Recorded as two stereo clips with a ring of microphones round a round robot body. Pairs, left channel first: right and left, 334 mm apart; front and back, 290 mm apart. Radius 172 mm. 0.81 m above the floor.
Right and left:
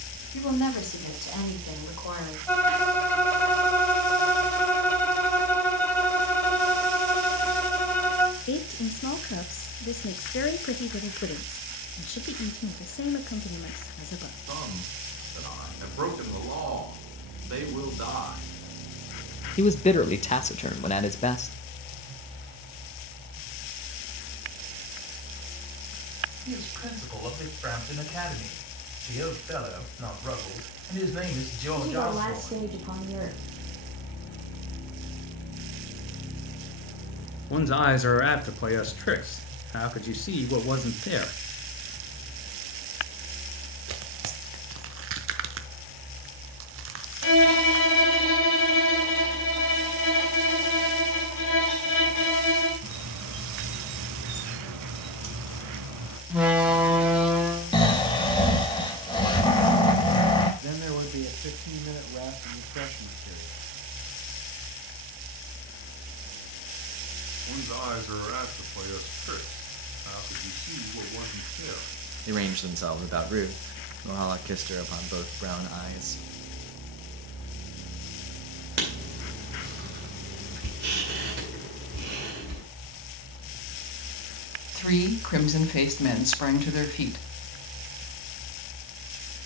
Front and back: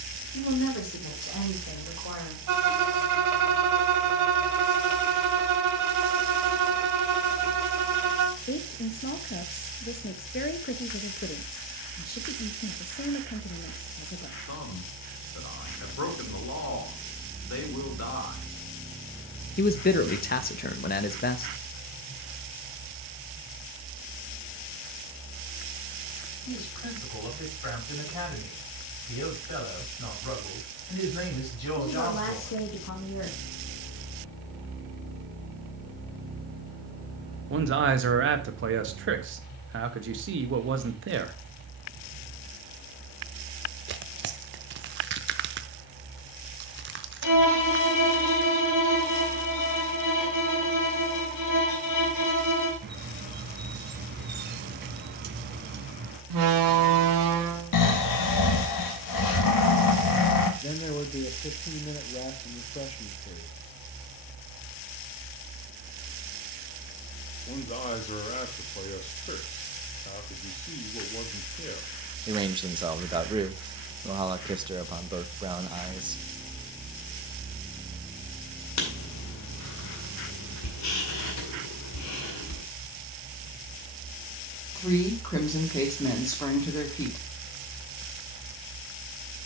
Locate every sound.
0.3 s a woman speaking: 55° right, 1.8 m; by 2.4 s 50° right, 3 m
2.5 s a violin: 175° right, 0.9 m
8.5 s a woman speaking: 50° right, 0.8 m
14.5 s a man speaking: 40° left, 2.5 m
19.6 s a man speaking: 35° right, 0.7 m
26.4 s a man speaking: straight ahead, 4.5 m
31.8 s a woman speaking: 20° left, 1.6 m
37.5 s a man speaking: 135° right, 0.9 m
43.9 s tearing paper: 135° left, 0.6 m
47.2 s a violin: 35° right, 3.5 m
52.8 s a squeak: 130° left, 1.3 m
56.3 s a door slam: 175° left, 1.2 m
57.7 s snoring: 15° right, 1.1 m
60.6 s a man speaking: 70° left, 1.1 m
67.5 s a man speaking: 65° left, 1.5 m
72.3 s a man speaking: 110° left, 0.9 m
78.8 s writing: 30° left, 2 m
84.8 s a woman speaking: 80° right, 1.3 m